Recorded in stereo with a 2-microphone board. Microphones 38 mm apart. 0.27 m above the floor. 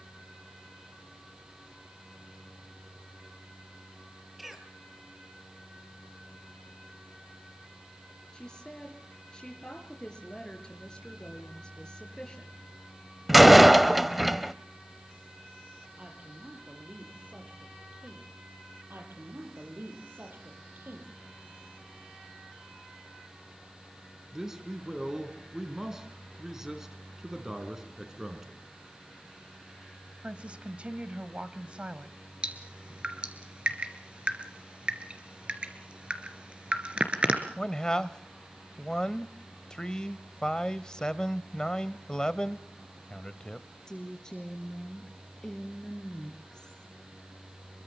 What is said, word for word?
She said she thought that his letter to Mister Williams was sufficient. I cannot believe such dictation. I cannot believe such dictation. This we will, we must resist to the direst extremity. Princess continued her walk in silence. One half, one, three, five, seven, nine, eleven, counted Tip. D J Monk in the mix.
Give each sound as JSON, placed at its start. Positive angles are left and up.
{"t": 4.4, "sound": "a cough", "side_deg": -5, "distance_m": 4.5}
{"t": 8.3, "sound": "a woman speaking", "side_deg": 20, "distance_m": 4.5}
{"t": 13.3, "sound": "a door slam", "side_deg": -5, "distance_m": 0.8}
{"t": 16.0, "sound": "a woman speaking", "side_deg": -40, "distance_m": 6.5}
{"t": 18.9, "sound": "a woman speaking", "side_deg": -70, "distance_m": 7.5}
{"t": 24.3, "sound": "a man speaking", "side_deg": -10, "distance_m": 3.5}
{"t": 30.2, "sound": "a woman speaking", "side_deg": -30, "distance_m": 1.5}
{"t": 32.4, "sound": "dripping", "side_deg": -30, "distance_m": 2.5}
{"t": 37.6, "sound": "a man speaking", "side_deg": 20, "distance_m": 0.9}
{"t": 43.9, "sound": "a woman speaking", "side_deg": 15, "distance_m": 3.5}